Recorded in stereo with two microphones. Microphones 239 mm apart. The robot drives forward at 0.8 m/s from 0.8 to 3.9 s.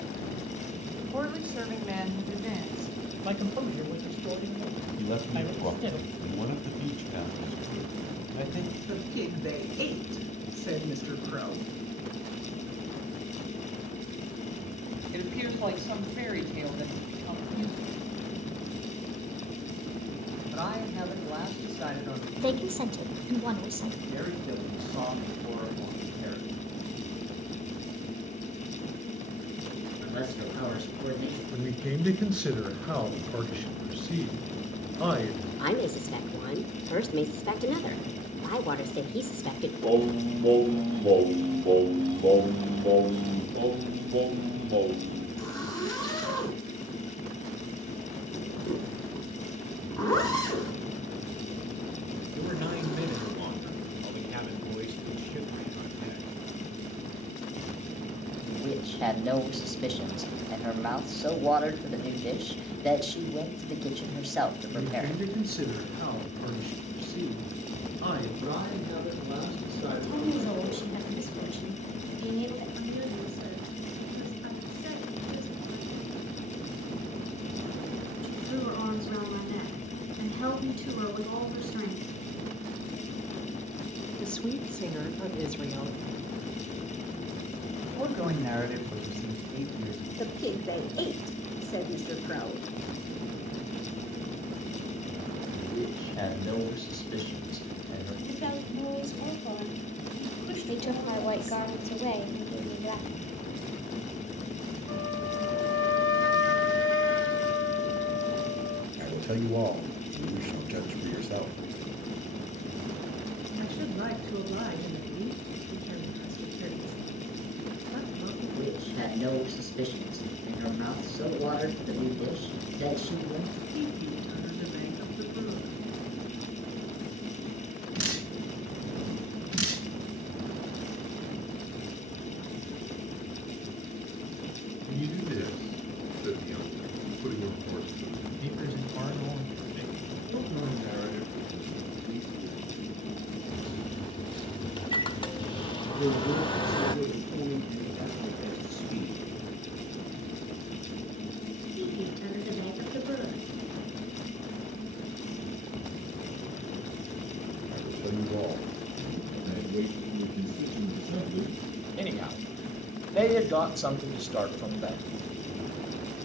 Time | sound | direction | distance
1.0 | a woman speaking | 5° right (ahead or behind) | 1.4 m
3.2 | a man speaking | 30° right (ahead or behind) | 1.5 m
5.0 | a man speaking | 30° left (ahead or behind) | 2.0 m
8.9 | a woman speaking | 15° right (ahead or behind) | 4 m
15.1 | a woman speaking | 40° right (ahead or behind) | 2.5 m
20.5 | a man speaking | 5° right (ahead or behind) | 3 m
22.4 | a woman speaking | 25° right (ahead or behind) | 1.1 m
24.1 | a man speaking | 20° right (ahead or behind) | 2 m
30.0 | a man speaking | 50° right (ahead or behind) | 5.5 m
31.5 | a man speaking | 5° right (ahead or behind) | 2 m
35.6 | a woman speaking | 20° left (ahead or behind) | 1.0 m
39.8 | singing | 20° right (ahead or behind) | 4 m
43.5 | singing | 60° right (ahead or behind) | 1.5 m
45.4 | a zipper | 15° left (ahead or behind) | 2.5 m
52.3 | a man speaking | 50° right (ahead or behind) | 1.8 m
58.5 | a man speaking | centre (ahead or behind) | 1.7 m
64.7 | a man speaking | 65° right (ahead or behind) | 2.5 m
68.4 | a man speaking | 25° right (ahead or behind) | 5 m
69.9 | a woman speaking | 25° left (ahead or behind) | 3.5 m
72.8 | a woman speaking | 60° right (ahead or behind) | 2.5 m
78.2 | a woman speaking | 60° right (ahead or behind) | 3 m
84.2 | a woman speaking | 5° left (ahead or behind) | 1.0 m
87.8 | a man speaking | 10° right (ahead or behind) | 3 m
90.2 | a woman speaking | 15° left (ahead or behind) | 1.1 m
95.5 | a man speaking | 15° left (ahead or behind) | 3 m
98.2 | a woman speaking | 30° left (ahead or behind) | 2.5 m
100.7 | a woman speaking | 25° left (ahead or behind) | 1.4 m
104.9 | a flute | 55° left (ahead or behind) | 0.7 m
109.0 | a man speaking | 40° right (ahead or behind) | 1.6 m
113.6 | a woman speaking | 55° right (ahead or behind) | 1.7 m
118.4 | a man speaking | 65° right (ahead or behind) | 4.5 m
123.7 | a woman speaking | 70° right (ahead or behind) | 3.5 m
128.0 | dripping | 70° right (ahead or behind) | 2 m
134.9 | a man speaking | 5° right (ahead or behind) | 6 m
138.3 | a man speaking | 5° left (ahead or behind) | 3 m
140.1 | a man speaking | 50° right (ahead or behind) | 5.5 m
143.5 | a microwave | 20° left (ahead or behind) | 0.7 m
145.9 | a man speaking | 30° left (ahead or behind) | 6 m
151.8 | a woman speaking | 60° right (ahead or behind) | 4 m
157.7 | a man speaking | 35° right (ahead or behind) | 1.7 m
159.3 | a man speaking | 80° right | 5.5 m
162.0 | a man speaking | centre (ahead or behind) | 2 m